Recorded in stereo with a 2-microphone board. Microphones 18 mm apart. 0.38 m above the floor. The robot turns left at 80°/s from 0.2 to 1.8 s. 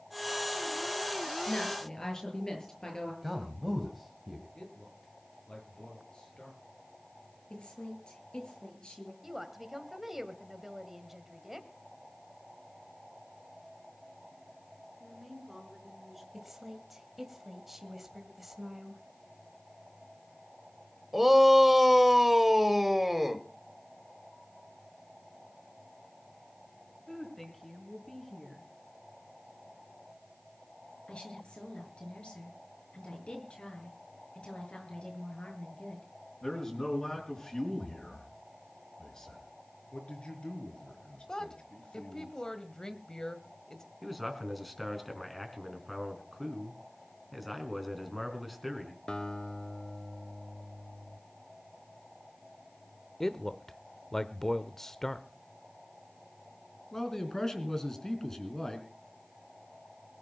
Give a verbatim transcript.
Naturally, I shall be missed if I go out. Golly Moses, you. It looked like the door was stark. It's late. It's late. She would. You ought to become familiar with the nobility and gentry, Dick. You remain longer than usual. It's late. It's late, she whispered with a smile. Oh! Who think you will be here? I should have so loved to nurse her, and I did try, until I found I did more harm than good. There is no lack of fuel here, they said. What did you do with her? But if people are to drink beer, it's... He was often as astonished at my acumen in following a clue as I was at his marvelous theory. It looked like boiled starch. Well, the impression was as deep as you like.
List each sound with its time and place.
1.5 s a woman speaking: 65° left (ahead or behind), 7 m; by 3.1 s 40° left (ahead or behind), 7 m
3.2 s a man speaking: 10° left (ahead or behind), 2.5 m
4.5 s a man speaking: 55° left (ahead or behind), 8.5 m
7.5 s a woman speaking: 65° left (ahead or behind), 7.5 m
9.2 s a woman speaking: 15° right (ahead or behind), 1.9 m
15.0 s a woman speaking: centre (ahead or behind), 5.5 m
16.3 s a woman speaking: 10° right (ahead or behind), 2.5 m
21.1 s a shout: 15° right (ahead or behind), 1.6 m
27.1 s a woman speaking: 5° left (ahead or behind), 5.5 m
31.1 s a woman speaking: 70° left (ahead or behind), 6.5 m
36.4 s a man speaking: 30° left (ahead or behind), 5 m
39.9 s a man speaking: 70° left (ahead or behind), 4.5 m
41.3 s a woman speaking: 40° left (ahead or behind), 1.6 m
44.0 s a man speaking: centre (ahead or behind), 4 m
49.1 s a guitar: 55° left (ahead or behind), 0.9 m
53.2 s a man speaking: 25° left (ahead or behind), 0.8 m
56.9 s a man speaking: 20° left (ahead or behind), 3.5 m